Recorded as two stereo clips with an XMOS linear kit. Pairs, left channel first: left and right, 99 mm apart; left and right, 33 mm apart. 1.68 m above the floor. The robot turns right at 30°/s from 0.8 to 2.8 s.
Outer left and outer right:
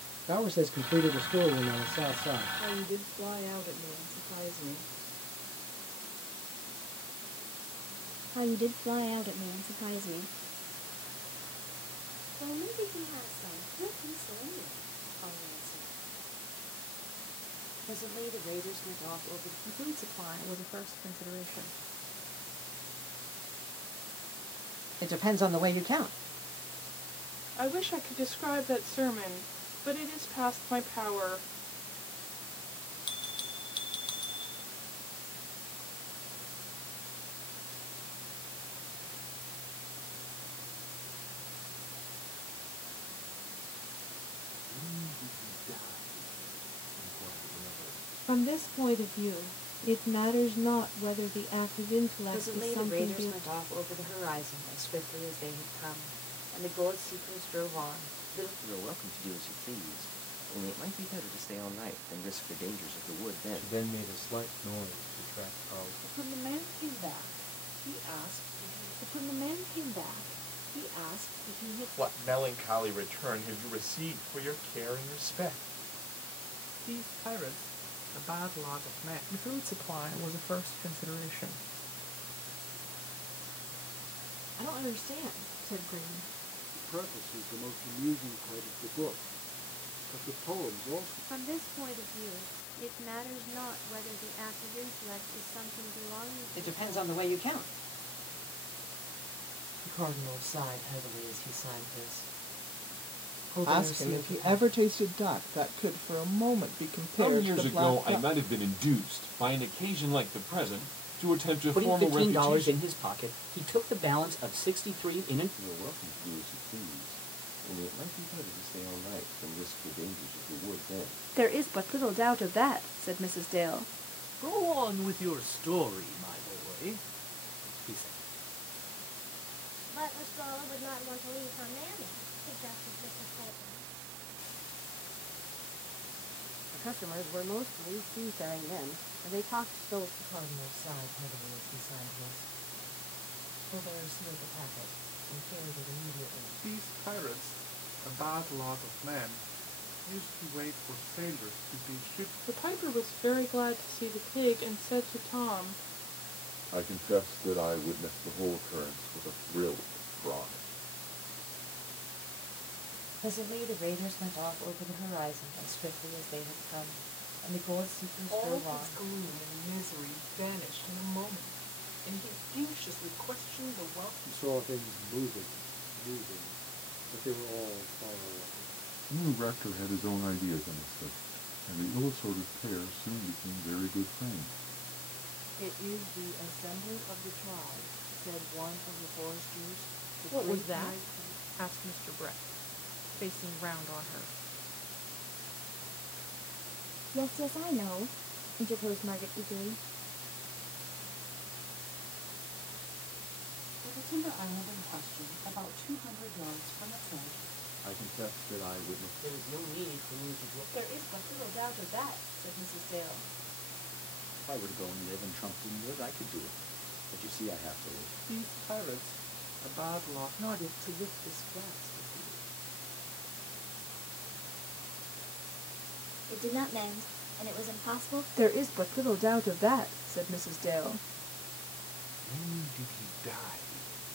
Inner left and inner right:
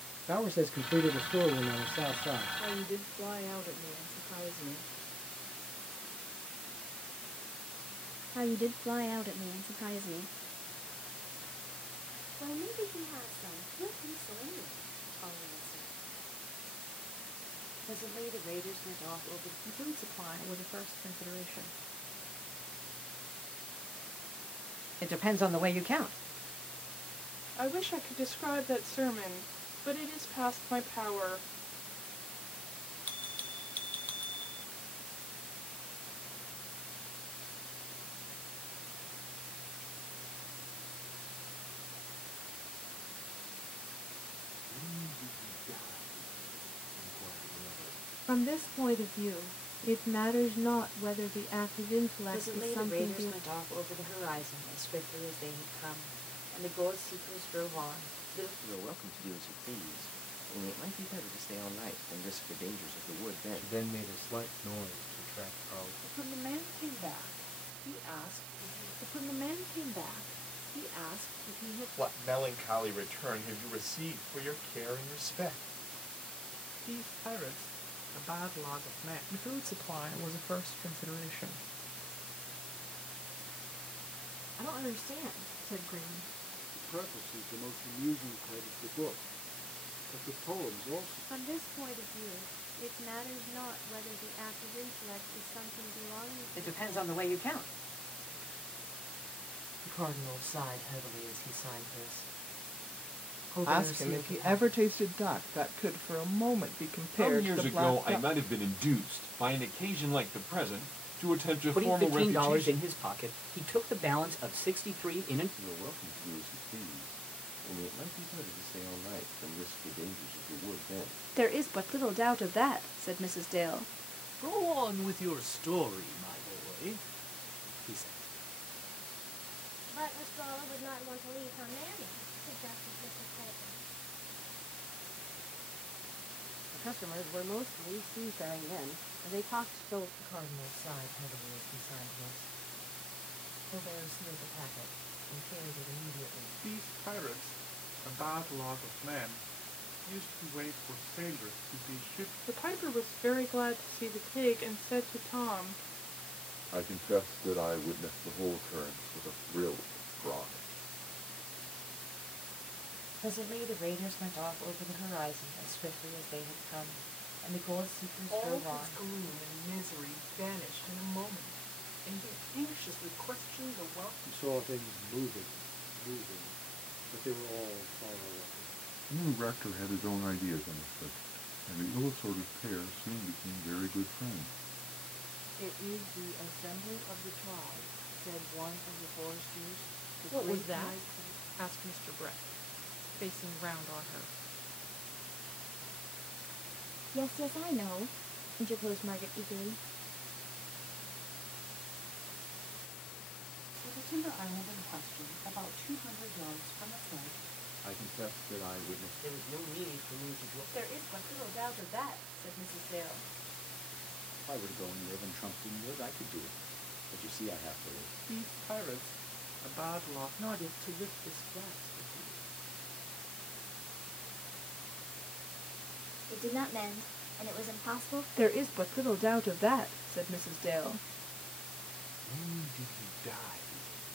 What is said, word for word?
It always says completed a story on the south side. Oh, you did fly out at me. That surprised me. How you did fly out at me and surprise me. Well, maybe he has some. He'll think so anyway. I'll answer. Presently, the raiders went off over the food supply were the first consideration. It depends on the way you count. I wish I could describe that sermon, but it is past my power. From this point of view, it matters not whether the active intellect Presently is something... Presently the raiders went off over the horizon as swiftly as they had come, and the gold seekers drove on. Little you are welcome to do as you please, only it might be better to stay all night than risk the dangers of the wood then. Then made a slight noise to attract Carlton. When the man came back, he asked if when the man came back, he asked if he had... What melancholy return have you received for your care and respect? These pirates... a bad lot of men. The food supply was the first consideration. I don't understand, said Green. The preface is the most amusing part of the book, but the poems also. From this point of view, it matters not whether the active intellect is something belonging to... It depends on the way you count. The Cardinal sighed heavily as he signed this. Ask him if he ever tasted duck that could for a moment be compared to the black duck. Some years ago, I might have been induced, by an occasion like the present, to attempt a formal reputation. Putting fifteen dollars in his pocket, he took the balance of sixty-three in an... You're welcome to do as you please. Only it might be better to stay all night than risk the dangers of the wood then. There is but little doubt of that, said Missus Dale. Go on with your story, my boy, he said. But Estrella would not want to leave her mammy, suggested Mister Colton. The customers were mostly seafaring men, and they talked so. The Cardinal sighed heavily as he signed this. Colbert sealed the packet and carried it immediately. These pirates, a bad lot of men, used to wait for sailors to be shipped. The piper was very glad to see the cake and said to Tom, I confess that I witnessed the whole occurrence with a thrill of pride. Presently the raiders went off over the horizon as swiftly as they had come, and the gold seekers drove on. All his gloom and misery vanished in a moment, and he anxiously questioned the wealthy. He saw things moving, moving, but they were all far away. The new rector had his own ideas on this subject, and the ill-assorted pair soon became very good friends. It is the assembly of the tribe, said one of the foresters. What was that? Asked Mister Brett, facing round on her. Yes, yes, I know, interposed Margaret eagerly. There was timber island in question, about two hundred yards from the point. I confess that I witnessed. There is no need for me to go. There is but little doubt of that, said Missus Dale. If I were to go and live in Trumpton Wood, I could do it. But you see, I have to live. These pirates, a bad lot, not if to lift this glass. It did not mend, and it was impossible. There is but little doubt of that, said Missus Dale. When did he die?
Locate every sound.
0.3 s a man speaking: 115° right, 0.5 m; by 2.5 s 65° right, 0.5 m
2.6 s a woman speaking: 80° right, 1.4 m; by 4.9 s 75° right (ahead or behind), 1.4 m
8.3 s a woman speaking: 70° right (ahead or behind), 0.6 m
12.4 s a woman speaking: 60° right (ahead or behind), 1.4 m
17.9 s a woman speaking: 40° left (ahead or behind), 0.8 m
19.6 s a woman speaking: 35° right (ahead or behind), 0.9 m
25.0 s a woman speaking: 45° right (ahead or behind), 0.5 m
27.6 s a woman speaking: 10° right (ahead or behind), 1.0 m
33.1 s a bell: 50° left (ahead or behind), 0.5 m
44.7 s a man speaking: 50° right (ahead or behind), 1.2 m
48.3 s a woman speaking: 85° left, 0.5 m
52.3 s a woman speaking: 20° right (ahead or behind), 1.0 m
58.6 s a man speaking: 5° right (ahead or behind), 0.6 m
63.5 s a man speaking: 50° left (ahead or behind), 0.9 m
66.0 s a woman speaking: 60° right (ahead or behind), 1.4 m
69.0 s a woman speaking: 65° right (ahead or behind), 1.0 m
72.0 s a man speaking: 15° right (ahead or behind), 1.2 m
76.9 s a man speaking: 15° right (ahead or behind), 0.9 m
79.3 s a woman speaking: 20° left (ahead or behind), 0.6 m
84.6 s a woman speaking: 70° right (ahead or behind), 1.6 m
86.8 s a man speaking: 10° right (ahead or behind), 1.1 m
91.3 s a woman speaking: 5° right (ahead or behind), 0.5 m
96.6 s a woman speaking: 85° left, 0.9 m
99.8 s a woman speaking: 85° right, 1.5 m
103.7 s a woman speaking: 60° right (ahead or behind), 0.6 m
107.2 s a man speaking: 65° right (ahead or behind), 1.1 m
111.7 s a man speaking: 55° right (ahead or behind), 0.9 m
115.6 s a man speaking: 45° right (ahead or behind), 0.7 m
121.4 s a woman speaking: 15° right (ahead or behind), 0.5 m
124.4 s a man speaking: 15° right (ahead or behind), 0.5 m
129.9 s a woman speaking: 10° right (ahead or behind), 1.4 m
136.7 s a man speaking: 20° right (ahead or behind), 0.5 m
140.2 s a woman speaking: 65° right (ahead or behind), 1.0 m
146.6 s a man speaking: 30° right (ahead or behind), 1.0 m
152.5 s a woman speaking: 55° left (ahead or behind), 0.6 m
156.7 s a man speaking: 55° right (ahead or behind), 0.9 m
163.2 s a woman speaking: 75° right (ahead or behind), 1.6 m
168.3 s a woman speaking: 75° right (ahead or behind), 1.4 m
174.2 s a man speaking: 40° right (ahead or behind), 0.8 m
179.1 s a man speaking: 55° left (ahead or behind), 0.8 m
185.6 s a woman speaking: 25° right (ahead or behind), 1.3 m
190.3 s a woman speaking: 20° left (ahead or behind), 0.6 m
197.1 s a woman speaking: 30° right (ahead or behind), 0.6 m
203.8 s a woman speaking: 55° right (ahead or behind), 1.5 m
207.8 s a man speaking: 45° right (ahead or behind), 0.8 m
209.2 s a woman speaking: 60° right (ahead or behind), 1.2 m
210.7 s a woman speaking: 80° right, 1.5 m
214.4 s a man speaking: 5° right (ahead or behind), 0.8 m
218.3 s a man speaking: 55° right (ahead or behind), 1.1 m
220.4 s a woman speaking: 35° right (ahead or behind), 0.8 m
226.3 s a woman speaking: 70° right (ahead or behind), 1.4 m
228.4 s a woman speaking: 35° right (ahead or behind), 0.5 m
232.2 s a man speaking: centre (ahead or behind), 0.6 m